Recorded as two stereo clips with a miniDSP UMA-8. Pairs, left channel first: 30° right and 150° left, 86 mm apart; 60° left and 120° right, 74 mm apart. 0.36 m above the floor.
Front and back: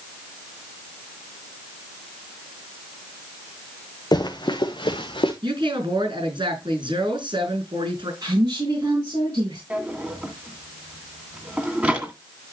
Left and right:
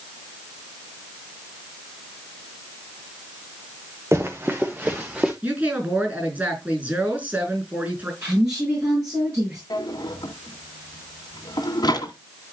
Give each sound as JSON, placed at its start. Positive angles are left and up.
{"t": 4.1, "sound": "running footsteps", "azimuth_deg": -70, "distance_m": 1.6}
{"t": 5.4, "sound": "a woman speaking", "azimuth_deg": 175, "distance_m": 5.0}
{"t": 8.2, "sound": "a woman speaking", "azimuth_deg": -165, "distance_m": 5.0}
{"t": 9.7, "sound": "a drawer", "azimuth_deg": 75, "distance_m": 2.0}